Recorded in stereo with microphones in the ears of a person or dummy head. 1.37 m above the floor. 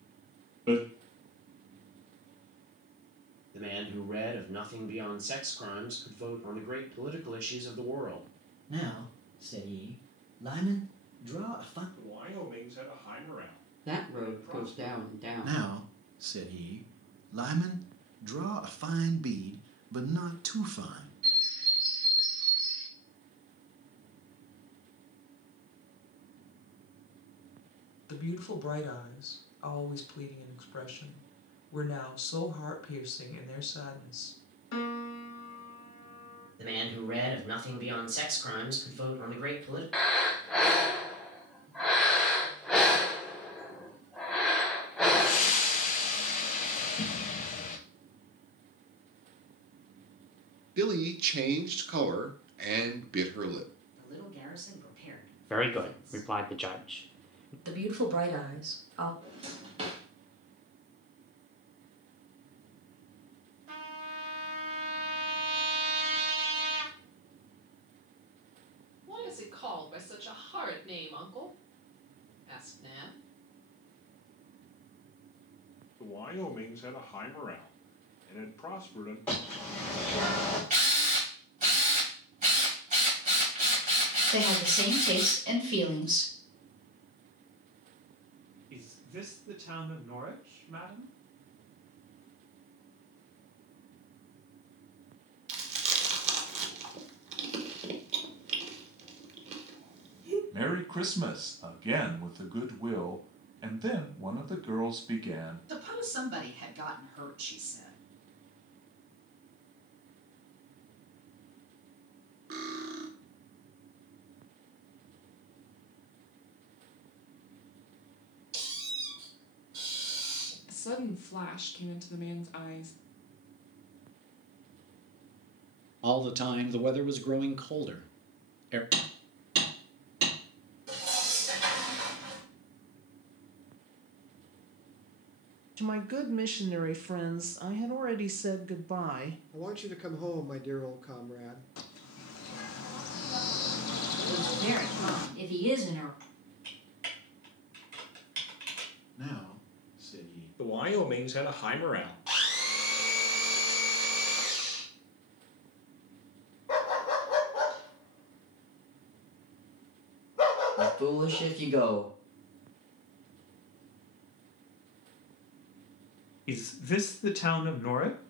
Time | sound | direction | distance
0.7 | hammering | 30° right (ahead or behind) | 1.3 m
3.5 | a man speaking | 55° right (ahead or behind) | 3.5 m
8.7 | a man speaking | 30° right (ahead or behind) | 0.9 m
12.0 | a man speaking | 55° right (ahead or behind) | 2 m
13.8 | a man speaking | 35° right (ahead or behind) | 0.9 m
15.4 | a man speaking | 75° right (ahead or behind) | 0.7 m
21.2 | a bird | 70° right (ahead or behind) | 1.3 m
28.1 | a woman speaking | 85° left | 1.2 m
34.7 | a piano | 65° left (ahead or behind) | 1.0 m
36.6 | a man speaking | 75° right (ahead or behind) | 3 m
39.9 | breathing | centre (ahead or behind) | 0.8 m
45.2 | breathing | 40° left (ahead or behind) | 0.5 m
50.8 | a man speaking | 55° right (ahead or behind) | 0.9 m
54.0 | a man speaking | 60° right (ahead or behind) | 3 m
55.5 | a man speaking | centre (ahead or behind) | 0.6 m
57.6 | a woman speaking | 80° right | 1.8 m
59.2 | a drawer | 35° right (ahead or behind) | 1.1 m
63.7 | a trumpet | 60° right (ahead or behind) | 3.5 m
69.1 | a woman speaking | 35° right (ahead or behind) | 1.8 m
76.0 | a man speaking | 15° left (ahead or behind) | 1.0 m
79.3 | a bird | 5° left (ahead or behind) | 1.8 m
80.7 | a drill | 45° right (ahead or behind) | 2 m
84.3 | a woman speaking | 45° right (ahead or behind) | 2.0 m
88.7 | a man speaking | 80° right | 2.0 m
95.5 | chewing | 40° right (ahead or behind) | 1.0 m
100.5 | a man speaking | 25° right (ahead or behind) | 1.1 m
105.7 | a woman speaking | 60° right (ahead or behind) | 3 m
112.5 | cutlery clinking | 50° right (ahead or behind) | 0.9 m
118.5 | a squeak | 75° right (ahead or behind) | 3.5 m
120.7 | a woman speaking | 55° left (ahead or behind) | 1.0 m
126.0 | a man speaking | 50° right (ahead or behind) | 0.6 m
128.9 | hammering | 85° right | 3 m
130.9 | dishes clattering | 70° right (ahead or behind) | 2.5 m
135.8 | a woman speaking | 45° right (ahead or behind) | 0.6 m
139.5 | a man speaking | 5° right (ahead or behind) | 0.6 m
141.8 | a bird | 75° left (ahead or behind) | 0.7 m
144.3 | a woman speaking | 80° right | 2.5 m
146.2 | typing on a keyboard | 50° right (ahead or behind) | 1.8 m
149.2 | a man speaking | 5° right (ahead or behind) | 1.6 m
150.6 | a man speaking | 60° left (ahead or behind) | 0.8 m
152.3 | a blender | 5° right (ahead or behind) | 1.8 m
156.7 | a dog barking | 30° left (ahead or behind) | 1.6 m
160.8 | a man speaking | 45° right (ahead or behind) | 1.4 m
166.5 | a man speaking | 50° left (ahead or behind) | 0.7 m